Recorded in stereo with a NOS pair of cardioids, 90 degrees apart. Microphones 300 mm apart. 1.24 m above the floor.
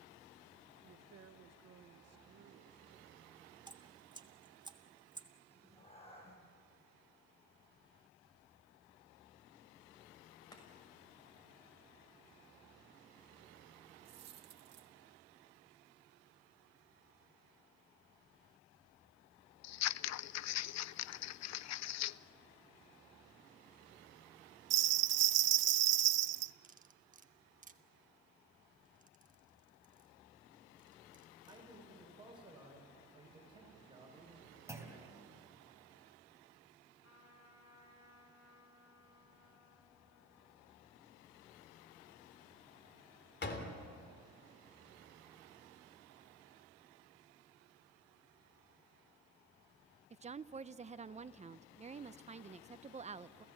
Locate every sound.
0.8 s a woman speaking: 60° right, 1.3 m
3.7 s dripping: 15° right, 1.4 m
5.5 s a cat meowing: 20° left, 6 m
10.5 s chopping: 15° left, 6 m
14.1 s a dropped coin: 65° right, 1.7 m
19.6 s scissors: 65° left, 0.5 m
24.7 s a bell: 60° right, 0.5 m
26.6 s cutlery clinking: 25° right, 1.2 m
31.5 s a man speaking: 15° right, 6 m
34.7 s a clunk: 10° right, 3 m
37.0 s a trumpet: 50° left, 7.5 m
43.4 s a door slam: 35° left, 3 m
50.1 s a woman speaking: 25° right, 0.6 m